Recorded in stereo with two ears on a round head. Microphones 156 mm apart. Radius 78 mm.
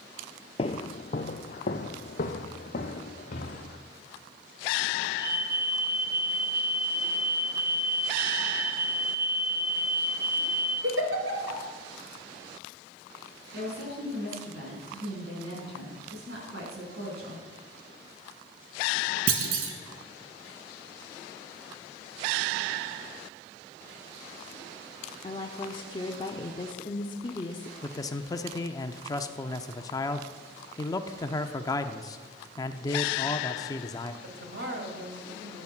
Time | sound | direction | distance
0.6 | footsteps | 30° left (ahead or behind) | 0.6 m
5.2 | an alarm | 60° right (ahead or behind) | 6.5 m
10.8 | a giggle | 85° right | 2.5 m
13.5 | a woman speaking | 65° right (ahead or behind) | 6 m
19.3 | a clunk | 80° right | 1.7 m
25.2 | a woman speaking | 25° left (ahead or behind) | 0.8 m
27.8 | a man speaking | 20° left (ahead or behind) | 0.7 m
34.2 | a woman speaking | 70° right (ahead or behind) | 3 m